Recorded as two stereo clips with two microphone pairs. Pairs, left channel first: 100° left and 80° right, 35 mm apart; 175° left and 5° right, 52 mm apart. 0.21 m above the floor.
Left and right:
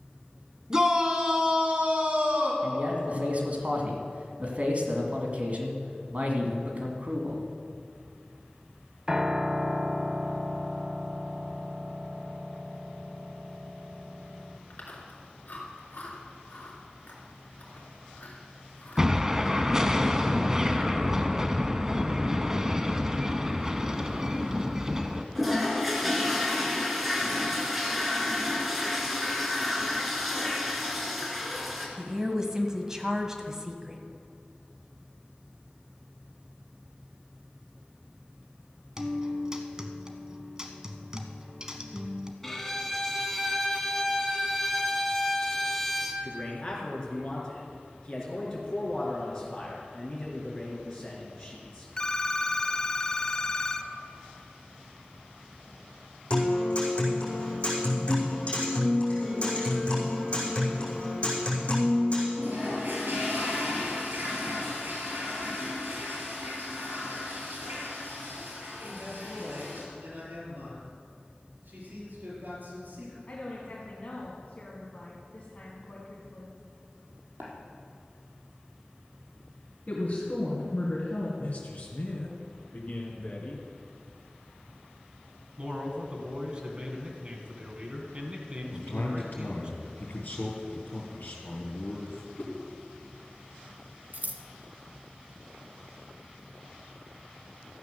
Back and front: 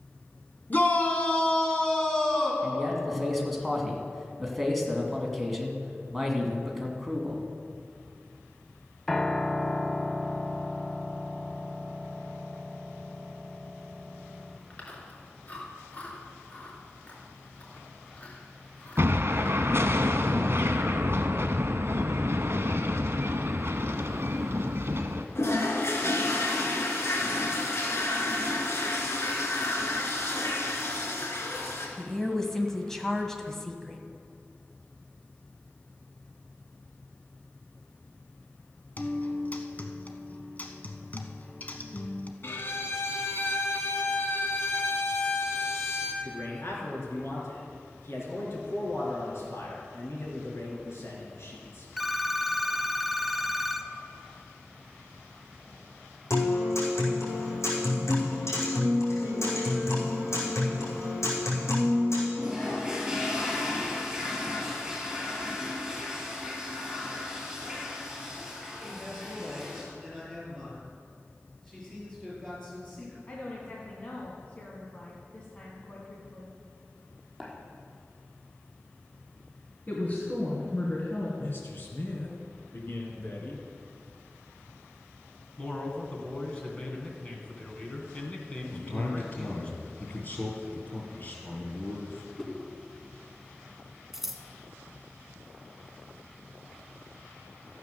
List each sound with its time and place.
0.7 s a shout: 145° right, 2 m; by 2.5 s 105° right, 2 m
2.6 s a man speaking: 95° right, 2 m
9.1 s a piano: 110° right, 0.5 m
14.7 s chewing: 120° left, 3 m
19.0 s an explosion: 15° right, 0.8 m
25.4 s a toilet flushing: 165° right, 2.5 m
32.0 s a woman speaking: 120° right, 1.2 m
39.0 s a guitar: 140° right, 1.1 m
42.4 s a violin: straight behind, 1.6 m
46.2 s a man speaking: 170° left, 3.5 m
52.0 s a phone ringing: 80° left, 0.6 m
56.3 s a guitar: 155° left, 5.5 m
62.3 s a toilet flushing: 85° right, 4.5 m
68.8 s a man speaking: 105° right, 5 m
73.3 s a woman speaking: 140° left, 1.9 m
77.4 s tapping: 95° right, 3.5 m
79.9 s a woman speaking: 130° left, 2.5 m
81.4 s a man speaking: 145° left, 2.5 m
85.6 s a man speaking: 130° right, 2 m
88.7 s a man speaking: 125° left, 3.5 m
92.4 s a whoosh: 90° left, 1.8 m
94.1 s scissors: 85° right, 1.0 m